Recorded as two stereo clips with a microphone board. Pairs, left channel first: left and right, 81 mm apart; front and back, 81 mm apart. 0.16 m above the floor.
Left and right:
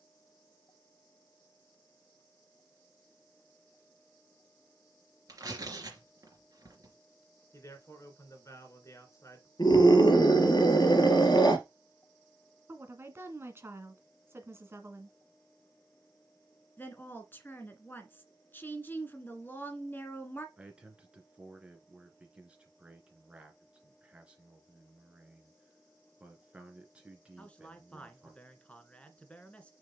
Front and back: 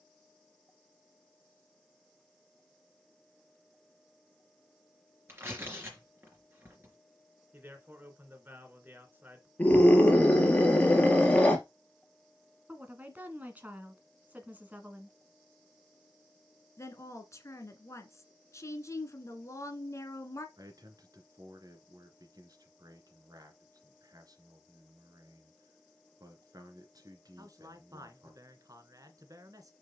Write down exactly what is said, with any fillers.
He therefore opened the valve on the outside. But what have I done, my child? Said Missus Evelyn. Then all turned at once, changing from the long, narrow mark. I attempted to ford it where it begins to break in rapids and passing over the moraine, but found it too deep. How shall I find the Baron Conrad to bear a message?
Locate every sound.
5.3 s tearing paper: 120° right, 3 m
7.5 s a man speaking: 125° left, 2.5 m
9.6 s a scream: 70° left, 2.5 m
12.7 s a woman speaking: 125° right, 1.7 m
16.8 s a woman speaking: 35° left, 1.7 m
20.6 s a man speaking: 160° right, 2.5 m
27.4 s a man speaking: 160° left, 1.5 m